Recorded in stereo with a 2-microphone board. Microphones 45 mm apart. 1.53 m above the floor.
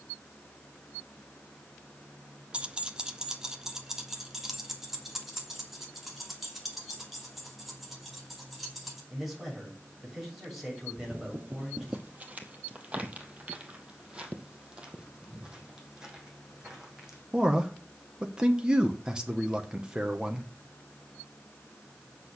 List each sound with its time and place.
2.5 s keys jangling: 25° right (ahead or behind), 0.7 m; by 9.0 s centre (ahead or behind), 5 m
9.1 s a man speaking: 5° right (ahead or behind), 6.5 m
11.0 s footsteps: 35° right (ahead or behind), 1.9 m; by 17.2 s 10° right (ahead or behind), 3.5 m
17.3 s a man speaking: 15° right (ahead or behind), 1.2 m